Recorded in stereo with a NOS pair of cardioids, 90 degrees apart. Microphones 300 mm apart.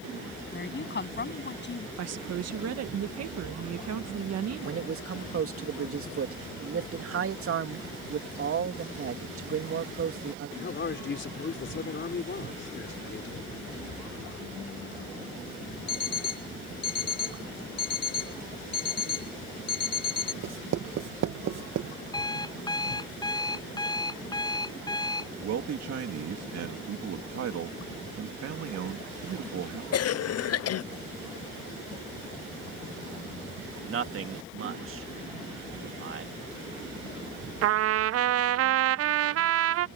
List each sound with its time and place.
0.5 s a woman speaking: 40° left
2.0 s a woman speaking: 65° right
4.6 s a man speaking: 50° right
10.6 s a man speaking: 40° left
15.9 s an alarm clock: 65° left
20.4 s writing: 65° right
22.1 s an alarm clock: 15° left
25.4 s a man speaking: 60° right
29.9 s a cough: 55° left
33.8 s a man speaking: 50° right
37.6 s a trumpet: 55° right